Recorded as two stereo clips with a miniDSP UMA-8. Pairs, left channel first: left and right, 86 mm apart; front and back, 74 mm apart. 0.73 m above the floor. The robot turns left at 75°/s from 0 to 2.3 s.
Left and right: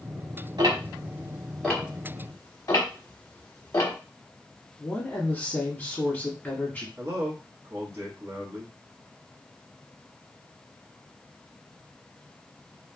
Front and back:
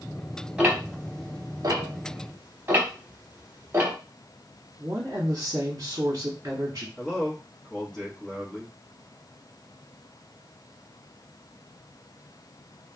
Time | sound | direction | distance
0.6 | ticking | 105° right | 0.9 m
4.8 | a woman speaking | 150° left | 1.1 m
7.0 | a man speaking | 75° right | 1.2 m